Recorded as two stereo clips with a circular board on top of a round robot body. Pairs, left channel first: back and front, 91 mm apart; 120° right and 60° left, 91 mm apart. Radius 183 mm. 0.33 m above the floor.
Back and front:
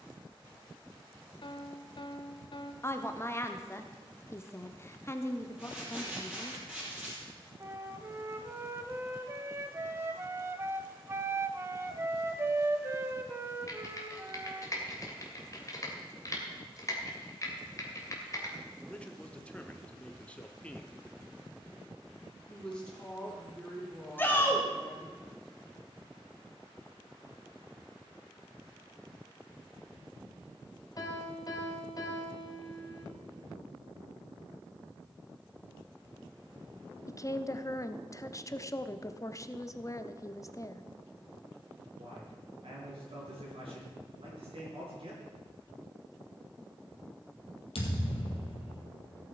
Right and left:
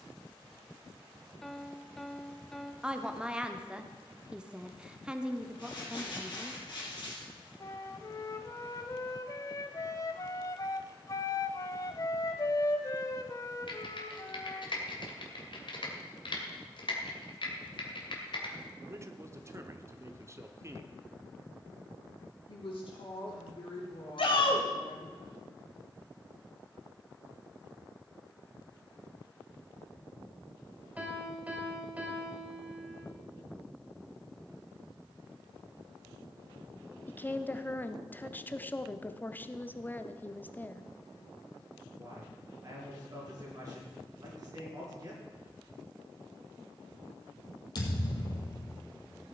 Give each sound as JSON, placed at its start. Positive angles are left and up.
{"t": 1.4, "sound": "a piano", "azimuth_deg": 155, "distance_m": 0.9}
{"t": 2.8, "sound": "a woman speaking", "azimuth_deg": 135, "distance_m": 1.0}
{"t": 5.6, "sound": "crumpling", "azimuth_deg": -80, "distance_m": 5.0}
{"t": 7.6, "sound": "a flute", "azimuth_deg": -65, "distance_m": 0.7}
{"t": 13.7, "sound": "typing on a keyboard", "azimuth_deg": -130, "distance_m": 2.5}
{"t": 18.8, "sound": "a man speaking", "azimuth_deg": 105, "distance_m": 1.2}
{"t": 22.5, "sound": "a woman speaking", "azimuth_deg": -100, "distance_m": 4.5}
{"t": 24.2, "sound": "a shout", "azimuth_deg": -115, "distance_m": 3.0}
{"t": 31.0, "sound": "a piano", "azimuth_deg": 135, "distance_m": 3.5}
{"t": 37.1, "sound": "a woman speaking", "azimuth_deg": -175, "distance_m": 0.9}
{"t": 42.0, "sound": "a man speaking", "azimuth_deg": 15, "distance_m": 6.5}
{"t": 47.8, "sound": "a thud", "azimuth_deg": -165, "distance_m": 3.0}